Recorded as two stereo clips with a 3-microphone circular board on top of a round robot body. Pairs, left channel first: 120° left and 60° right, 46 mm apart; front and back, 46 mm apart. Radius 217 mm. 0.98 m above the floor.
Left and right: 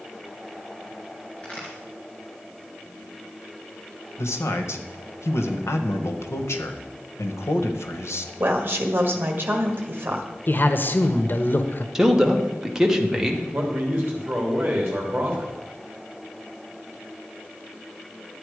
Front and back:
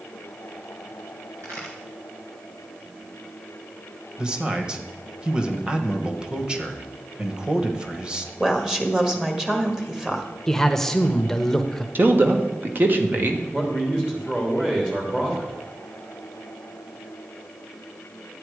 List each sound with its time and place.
1.4 s a crack: 175° right, 3.5 m
4.2 s a man speaking: 110° left, 1.4 m
8.4 s a woman speaking: 105° right, 1.7 m
10.5 s a man speaking: 80° left, 1.0 m
11.9 s a man speaking: 135° right, 1.5 m
13.5 s a man speaking: 120° right, 2.5 m